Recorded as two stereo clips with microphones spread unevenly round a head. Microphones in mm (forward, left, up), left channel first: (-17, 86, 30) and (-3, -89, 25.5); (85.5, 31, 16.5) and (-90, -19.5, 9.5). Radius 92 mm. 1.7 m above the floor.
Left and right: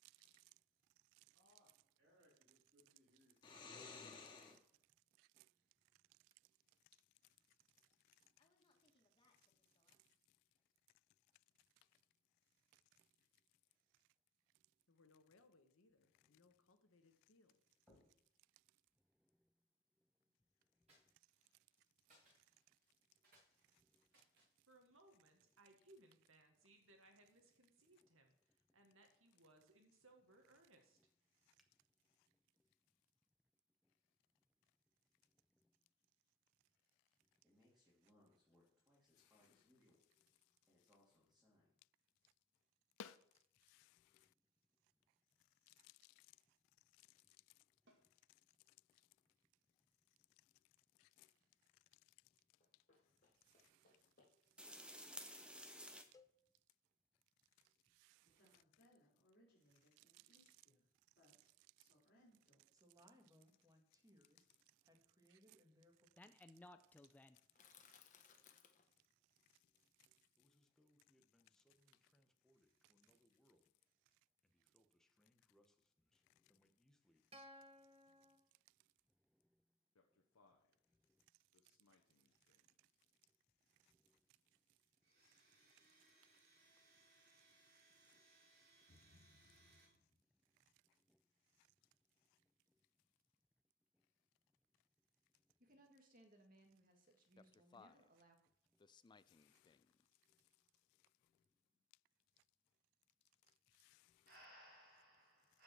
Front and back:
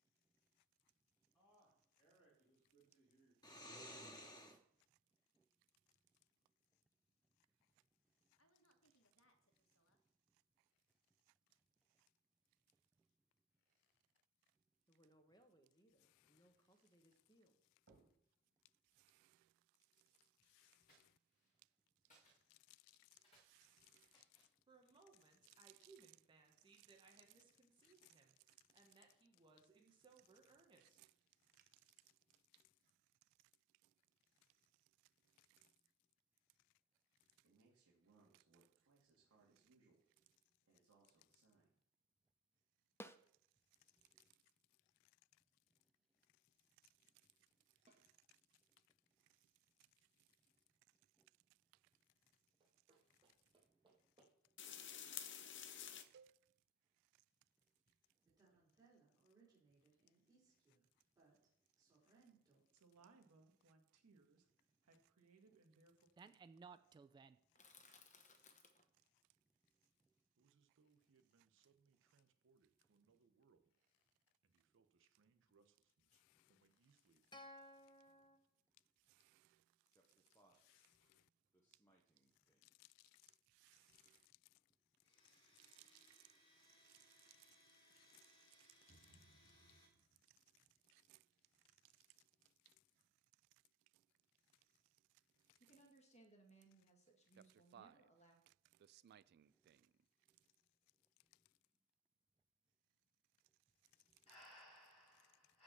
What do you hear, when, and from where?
1.3 s a man speaking: 55° right, 4.5 m; by 3.3 s 35° right, 4.5 m
3.4 s snoring: 60° left, 1.2 m
8.4 s a woman speaking: 30° left, 1.9 m
14.9 s a woman speaking: 85° left, 1.3 m
17.9 s a thud: 175° left, 4 m
20.9 s footsteps: 25° right, 7 m; by 24.5 s 55° right, 5.5 m
24.7 s a woman speaking: 95° right, 1.8 m
31.6 s a finger snap: 175° right, 0.8 m
37.4 s a man speaking: 175° right, 3 m
43.0 s a snare drum: 95° left, 0.5 m
47.9 s a snare drum: 105° right, 2.0 m
52.6 s running footsteps: 135° left, 2.5 m; by 54.5 s 130° left, 4 m
54.6 s frying: straight ahead, 0.8 m
56.1 s a cowbell: 165° left, 0.6 m
58.2 s a woman speaking: 125° left, 4 m
62.7 s a woman speaking: 155° right, 2.0 m
66.2 s a man speaking: 160° left, 0.5 m
67.5 s crushing: 55° left, 0.9 m
70.4 s a man speaking: straight behind, 1.2 m
77.3 s a guitar: 40° right, 0.8 m
80.0 s a man speaking: 95° left, 1.3 m
85.0 s a blender: 45° right, 2.5 m
88.9 s a thud: 135° left, 4.5 m
95.6 s a woman speaking: 40° right, 1.9 m
97.4 s a man speaking: 160° left, 0.5 m
104.3 s breathing: 45° right, 5.5 m